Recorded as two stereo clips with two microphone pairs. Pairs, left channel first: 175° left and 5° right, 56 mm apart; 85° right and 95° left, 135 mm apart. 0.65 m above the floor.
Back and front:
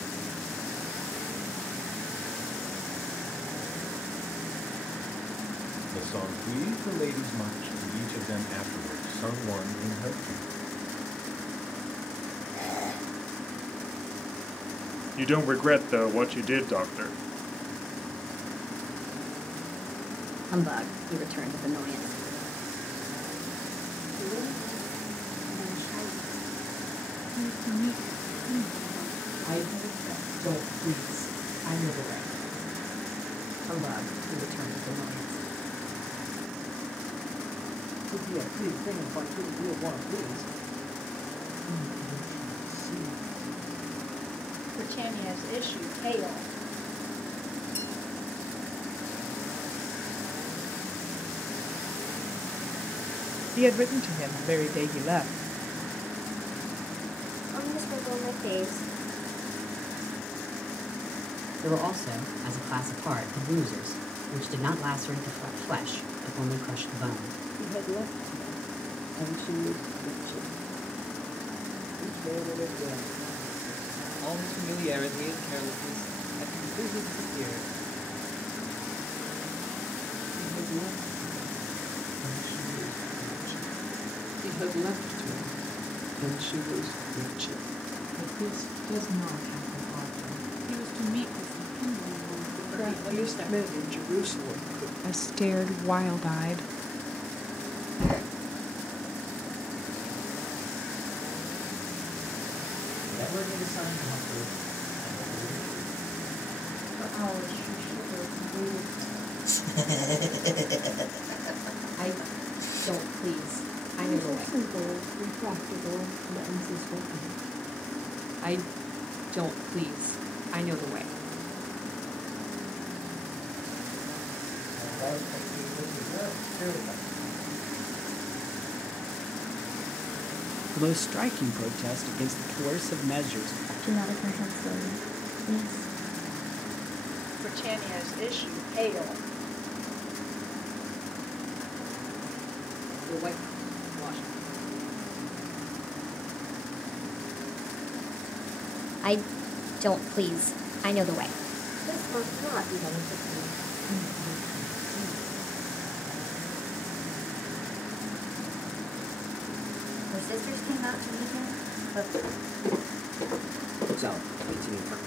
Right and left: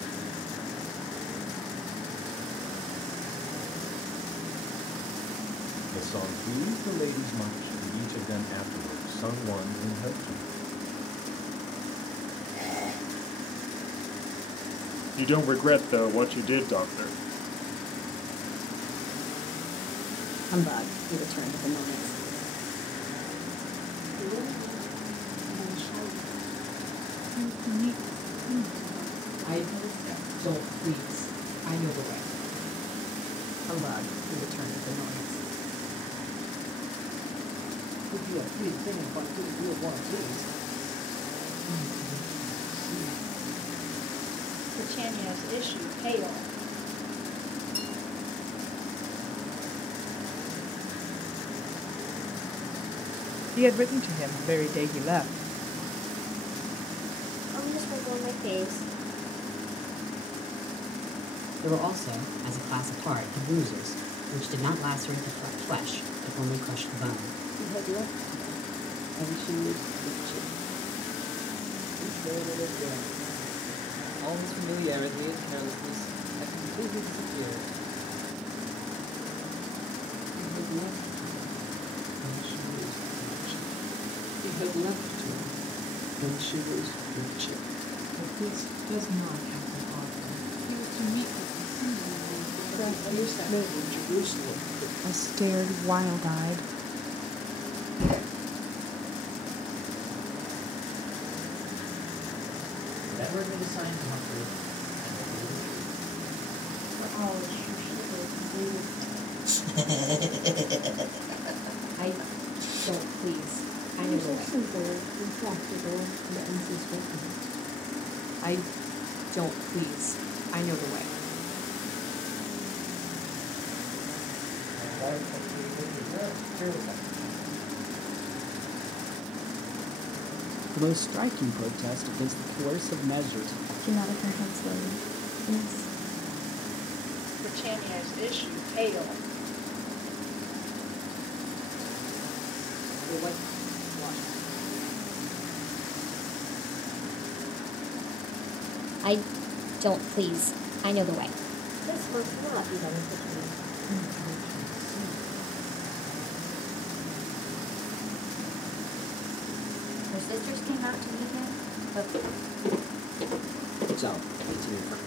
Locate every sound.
5.9 s a man speaking: 135° right, 1.1 m
12.5 s a squeak: 120° left, 4.5 m
15.2 s a man speaking: 90° right, 0.6 m
20.5 s a woman speaking: 60° right, 0.8 m
24.2 s a woman speaking: 140° left, 3.5 m
27.4 s a woman speaking: 115° left, 6 m
29.4 s a woman speaking: 140° left, 4 m
33.7 s a woman speaking: 40° left, 1.7 m
38.1 s a man speaking: 105° left, 3 m
41.7 s a man speaking: 150° left, 6 m
44.8 s a woman speaking: 125° left, 2.5 m
47.8 s a bell: 50° left, 2 m
53.6 s a woman speaking: 30° left, 0.5 m
57.5 s a woman speaking: 130° left, 5 m
61.6 s a man speaking: 60° left, 1.8 m
67.6 s a woman speaking: 160° right, 0.8 m
72.0 s a man speaking: 125° left, 6 m
74.2 s a man speaking: 125° left, 1.3 m
80.4 s a woman speaking: 140° left, 4.5 m
84.4 s a woman speaking: 70° left, 2 m
88.2 s a woman speaking: 115° left, 5.5 m
90.7 s a woman speaking: 105° right, 1.0 m
92.6 s a woman speaking: 100° right, 1.1 m
95.0 s a woman speaking: 100° left, 0.5 m
98.0 s a door slam: 105° left, 4.5 m
103.1 s a man speaking: 145° left, 4.5 m
107.0 s a woman speaking: 90° left, 3.5 m
109.0 s laughter: 155° left, 4.5 m
112.0 s a woman speaking: 100° left, 2.0 m
114.0 s a woman speaking: 50° left, 1.9 m
118.4 s a woman speaking: 35° right, 0.8 m
124.8 s a man speaking: 150° left, 4 m
130.8 s a man speaking: 85° left, 0.6 m
133.8 s a woman speaking: 130° right, 0.6 m
137.4 s a woman speaking: 75° left, 3 m
143.1 s a man speaking: 80° right, 1.2 m
149.0 s a woman speaking: 110° left, 0.8 m
151.9 s a woman speaking: 115° left, 2.0 m
153.9 s a man speaking: 130° left, 4.5 m
160.1 s a woman speaking: 40° left, 2 m
162.1 s footsteps: 135° left, 5 m; by 164.6 s 140° left, 6.5 m
164.0 s a man speaking: 40° right, 0.7 m